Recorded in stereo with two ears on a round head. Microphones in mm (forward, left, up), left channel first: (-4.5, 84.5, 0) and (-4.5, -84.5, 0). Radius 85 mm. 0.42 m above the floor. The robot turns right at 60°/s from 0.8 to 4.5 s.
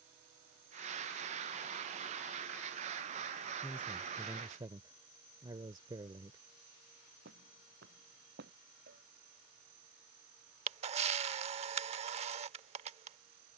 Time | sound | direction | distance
3.6 | a man speaking | 160° left | ?
7.2 | footsteps | 60° right (ahead or behind) | ?
8.9 | a cowbell | 55° right (ahead or behind) | ?
10.7 | a camera shutter | 35° right (ahead or behind) | ?